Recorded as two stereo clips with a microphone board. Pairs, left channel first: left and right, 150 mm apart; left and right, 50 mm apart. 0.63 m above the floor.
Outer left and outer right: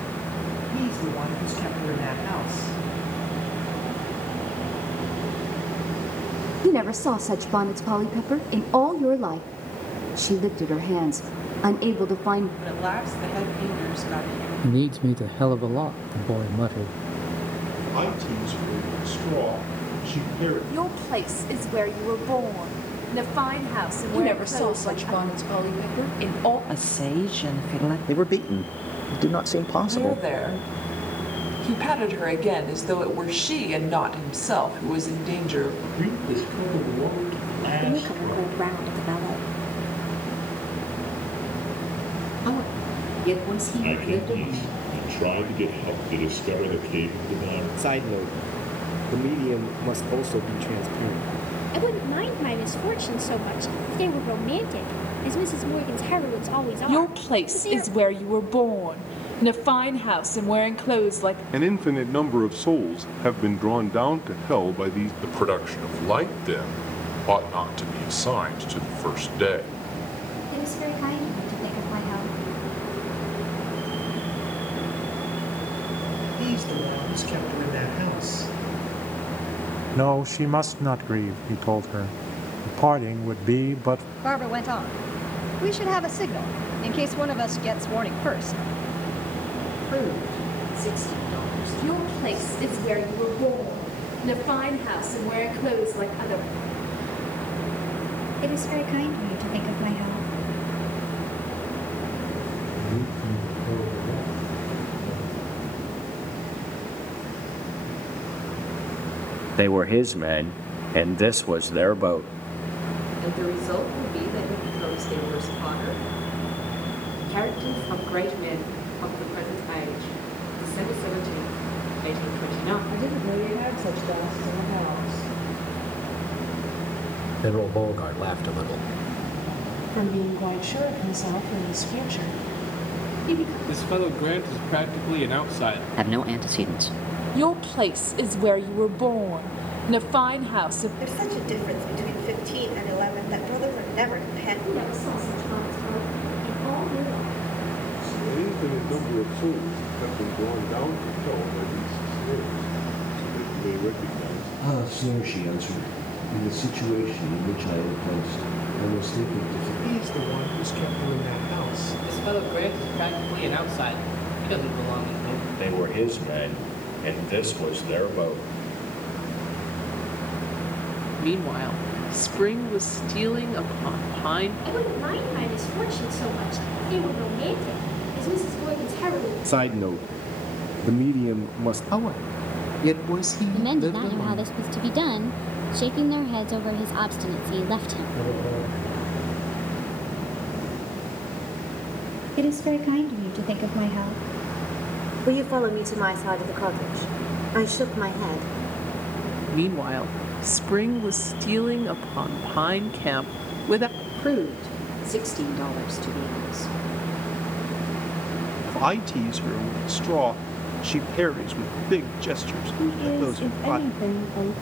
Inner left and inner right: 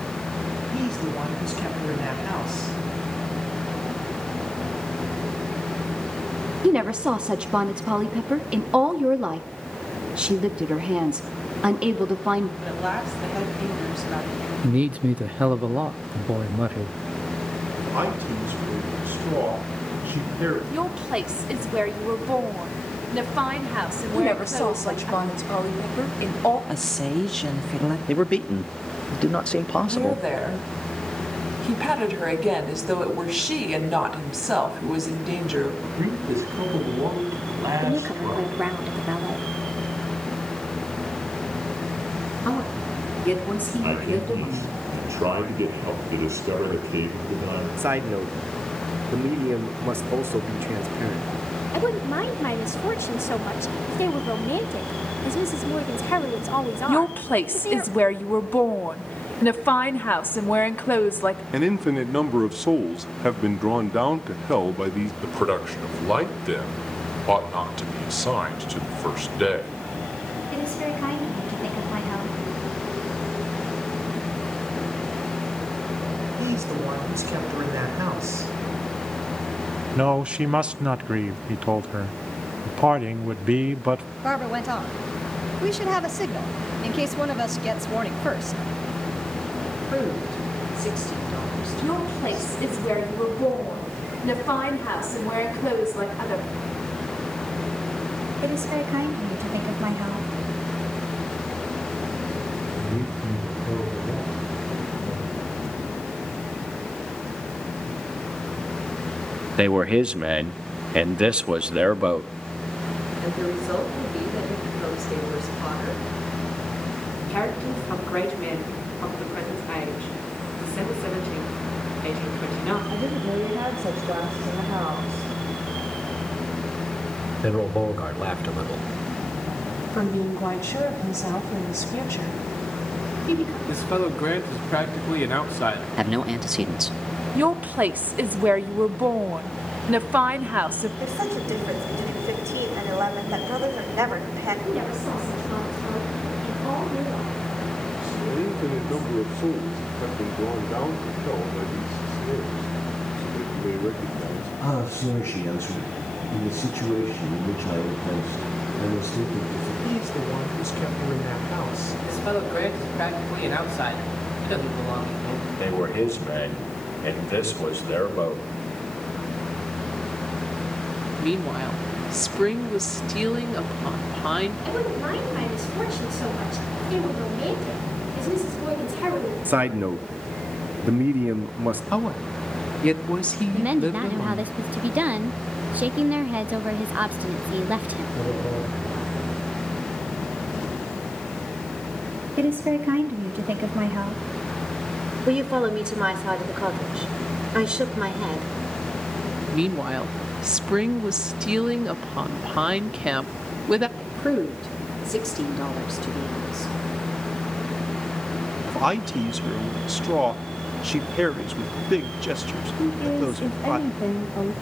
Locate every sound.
0.7 s a man speaking: 10° left (ahead or behind), 4.5 m
6.6 s a woman speaking: 20° right (ahead or behind), 1.1 m
12.6 s a woman speaking: centre (ahead or behind), 4.5 m
14.6 s a man speaking: 30° right (ahead or behind), 0.6 m
17.8 s a man speaking: 40° right (ahead or behind), 7.5 m
20.7 s a woman speaking: 15° right (ahead or behind), 1.6 m
24.1 s a woman speaking: 65° left (ahead or behind), 2.5 m
26.7 s a woman speaking: 10° left (ahead or behind), 0.8 m
28.1 s a man speaking: 20° left (ahead or behind), 0.6 m
29.9 s a woman speaking: 5° right (ahead or behind), 4 m
36.0 s a man speaking: 75° right (ahead or behind), 5.5 m
37.8 s a woman speaking: 20° right (ahead or behind), 1.7 m
42.5 s a woman speaking: 40° left (ahead or behind), 5.5 m
43.8 s a man speaking: 80° right, 7 m
47.8 s a man speaking: 55° right (ahead or behind), 1.5 m
51.7 s a woman speaking: 60° left (ahead or behind), 1.1 m
56.9 s a woman speaking: 40° left (ahead or behind), 0.9 m
61.5 s a man speaking: 5° right (ahead or behind), 0.7 m
65.2 s a man speaking: centre (ahead or behind), 1.7 m
70.5 s a woman speaking: 25° left (ahead or behind), 6.5 m
76.4 s a man speaking: 75° right (ahead or behind), 6 m
80.0 s a man speaking: 20° right (ahead or behind), 0.6 m
84.2 s a woman speaking: 5° left (ahead or behind), 1.1 m
89.6 s a woman speaking: 15° left (ahead or behind), 7 m
91.8 s a woman speaking: 65° left (ahead or behind), 5 m
98.4 s a woman speaking: 60° right (ahead or behind), 3 m
102.8 s a man speaking: 50° left (ahead or behind), 8 m
109.6 s a man speaking: 20° right (ahead or behind), 0.6 m
113.2 s a woman speaking: centre (ahead or behind), 6.5 m
117.3 s a woman speaking: 30° left (ahead or behind), 7 m
122.9 s a woman speaking: 60° right (ahead or behind), 4 m
127.4 s a man speaking: 30° left (ahead or behind), 2 m
129.9 s a woman speaking: 75° left (ahead or behind), 4 m
133.7 s a man speaking: 50° left (ahead or behind), 1.2 m
136.0 s a man speaking: 10° right (ahead or behind), 1.0 m
137.3 s a woman speaking: 35° right (ahead or behind), 0.8 m
141.0 s a woman speaking: 75° right (ahead or behind), 4 m
144.7 s a woman speaking: 15° right (ahead or behind), 8.5 m
148.3 s a man speaking: 60° left (ahead or behind), 2.0 m
154.6 s a man speaking: 65° left (ahead or behind), 4.5 m
159.8 s a man speaking: 65° left (ahead or behind), 1.5 m
162.0 s a man speaking: 55° left (ahead or behind), 5.5 m
165.6 s a man speaking: 75° left (ahead or behind), 4 m
171.2 s a woman speaking: 10° left (ahead or behind), 1.3 m
174.7 s a woman speaking: centre (ahead or behind), 9.5 m
179.4 s a man speaking: 40° right (ahead or behind), 0.9 m
181.9 s a woman speaking: 25° left (ahead or behind), 0.9 m
183.5 s a woman speaking: 30° right (ahead or behind), 0.7 m
188.2 s a man speaking: 65° left (ahead or behind), 7 m
192.4 s a woman speaking: 45° right (ahead or behind), 1.6 m
195.3 s a woman speaking: 20° right (ahead or behind), 1.3 m
199.5 s a woman speaking: 15° right (ahead or behind), 0.6 m
204.0 s a woman speaking: 25° left (ahead or behind), 1.4 m
208.7 s a man speaking: 5° right (ahead or behind), 0.6 m
212.8 s a woman speaking: 45° left (ahead or behind), 1.0 m